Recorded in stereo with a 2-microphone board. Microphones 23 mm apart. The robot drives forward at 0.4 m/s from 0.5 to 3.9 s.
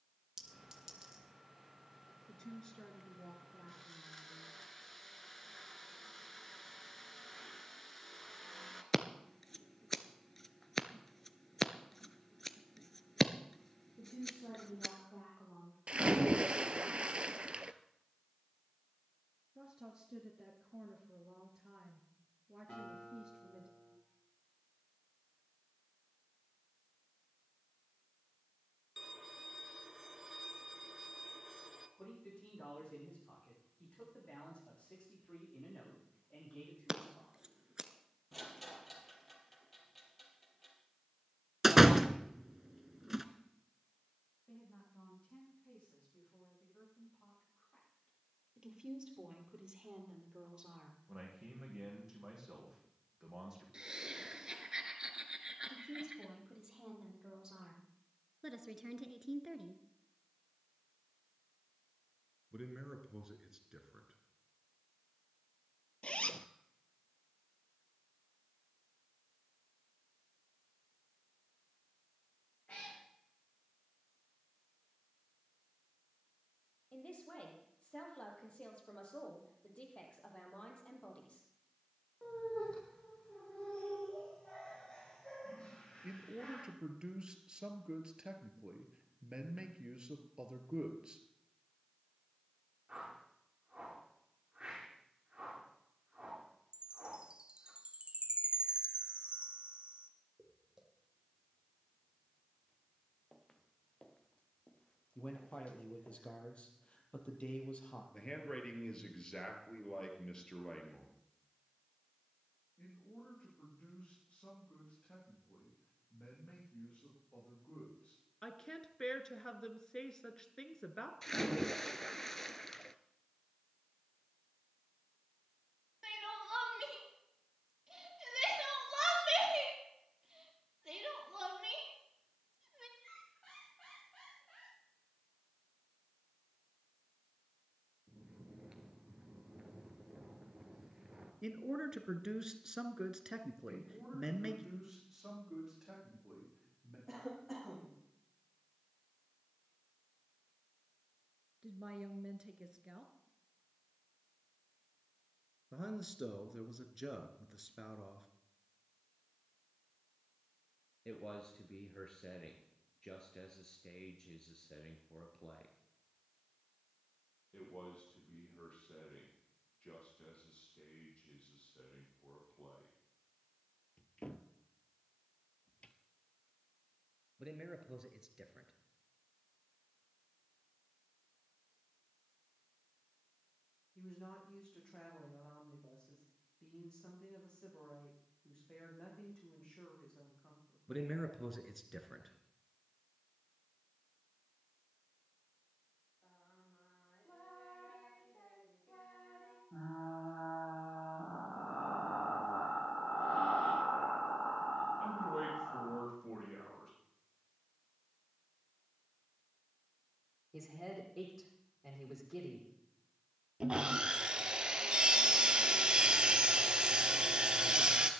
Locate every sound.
0.4 s a clink: 20° right (ahead or behind), 1.9 m; by 1.2 s 15° right (ahead or behind), 2 m
2.3 s a woman speaking: 25° left (ahead or behind), 1.8 m
3.7 s sawing: 15° left (ahead or behind), 1.4 m
8.9 s scissors: 15° left (ahead or behind), 0.6 m
14.0 s a woman speaking: 40° left (ahead or behind), 5 m
15.9 s a splash: 60° right (ahead or behind), 0.6 m
19.6 s a woman speaking: 20° right (ahead or behind), 1.9 m
22.7 s a guitar: 65° left (ahead or behind), 7.5 m
29.0 s a violin: 10° right (ahead or behind), 1.2 m
32.0 s a man speaking: 65° left (ahead or behind), 7.5 m
36.9 s scissors: 30° right (ahead or behind), 0.9 m
38.3 s a rattle: 5° left (ahead or behind), 3 m
41.6 s a door slam: 15° right (ahead or behind), 0.8 m
44.5 s a woman speaking: 80° left, 9.5 m
48.6 s a woman speaking: 35° right (ahead or behind), 3 m
51.1 s a man speaking: 25° right (ahead or behind), 5.5 m
53.7 s laughter: 35° right (ahead or behind), 1.5 m
55.6 s a woman speaking: 25° right (ahead or behind), 4 m
58.4 s a woman speaking: 15° right (ahead or behind), 1.2 m
62.5 s a man speaking: 20° right (ahead or behind), 1.8 m
66.0 s a zipper: 65° left (ahead or behind), 0.5 m
72.7 s a cat meowing: 75° left (ahead or behind), 5 m
76.9 s a man speaking: 60° left (ahead or behind), 3.5 m
82.2 s laughter: 40° left (ahead or behind), 4.5 m
86.0 s a man speaking: 40° right (ahead or behind), 1.8 m
92.9 s a whoosh: 40° right (ahead or behind), 5.5 m
96.7 s a chime: 50° right (ahead or behind), 0.5 m
100.4 s footsteps: 25° right (ahead or behind), 3 m; by 106.2 s 65° left (ahead or behind), 3.5 m
105.2 s a man speaking: 65° left (ahead or behind), 3 m
108.1 s a man speaking: 35° left (ahead or behind), 2.5 m
112.8 s a man speaking: 65° left (ahead or behind), 7 m
118.4 s a woman speaking: 25° left (ahead or behind), 1.2 m
121.2 s a splash: 20° left (ahead or behind), 0.6 m
126.0 s crying: 20° right (ahead or behind), 3 m
133.0 s a squeak: 35° left (ahead or behind), 6.5 m
138.1 s snoring: 30° right (ahead or behind), 1.8 m
141.4 s a man speaking: 25° right (ahead or behind), 1.2 m
143.7 s a man speaking: 15° right (ahead or behind), 8 m
147.1 s a cough: 10° right (ahead or behind), 7 m
151.6 s a woman speaking: 35° right (ahead or behind), 1.4 m
155.7 s a man speaking: 15° right (ahead or behind), 1.2 m
161.1 s a man speaking: 30° left (ahead or behind), 1.4 m
167.5 s a man speaking: 65° left (ahead or behind), 4.5 m
174.0 s a cupboard door: 60° left (ahead or behind), 0.8 m
177.4 s a man speaking: 25° right (ahead or behind), 1.7 m
183.9 s a woman speaking: 40° left (ahead or behind), 6 m
190.9 s a man speaking: centre (ahead or behind), 1.2 m
196.2 s singing: 75° left (ahead or behind), 4.5 m
199.7 s frying: 75° left (ahead or behind), 7 m
205.0 s a man speaking: 20° left (ahead or behind), 6 m
210.5 s a man speaking: 5° left (ahead or behind), 5.5 m
213.6 s sawing: 45° right (ahead or behind), 1.2 m